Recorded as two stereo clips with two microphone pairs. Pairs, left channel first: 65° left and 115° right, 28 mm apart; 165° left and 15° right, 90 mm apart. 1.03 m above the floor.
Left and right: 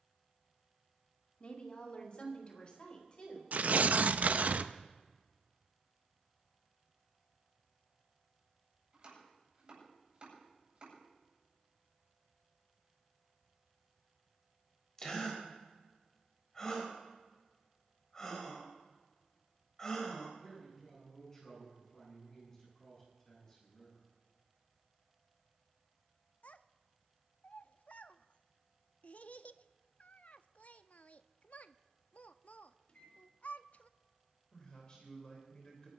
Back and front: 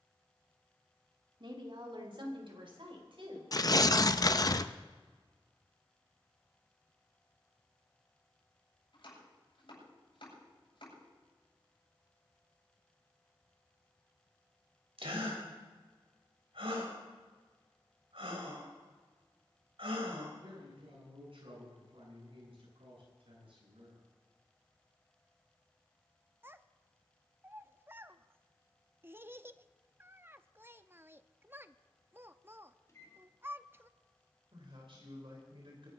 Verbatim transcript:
Maybe I'll learn something to recite, too. Here we've got a little trouble finding means to cross the Tennessee River. That's great, Mommy. Come on, more, more. Perhaps you would like me to go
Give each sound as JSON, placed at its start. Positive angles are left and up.
{"t": 1.4, "sound": "a woman speaking", "azimuth_deg": 15, "distance_m": 2.5}
{"t": 3.5, "sound": "tearing paper", "azimuth_deg": -150, "distance_m": 0.6}
{"t": 8.9, "sound": "chopping", "azimuth_deg": -175, "distance_m": 7.0}
{"t": 15.0, "sound": "a gasp", "azimuth_deg": -5, "distance_m": 3.5}
{"t": 20.4, "sound": "a man speaking", "azimuth_deg": -10, "distance_m": 9.5}
{"t": 26.4, "sound": "a child speaking", "azimuth_deg": 45, "distance_m": 0.6}
{"t": 32.9, "sound": "a microwave", "azimuth_deg": 110, "distance_m": 1.8}
{"t": 34.5, "sound": "a man speaking", "azimuth_deg": 5, "distance_m": 4.0}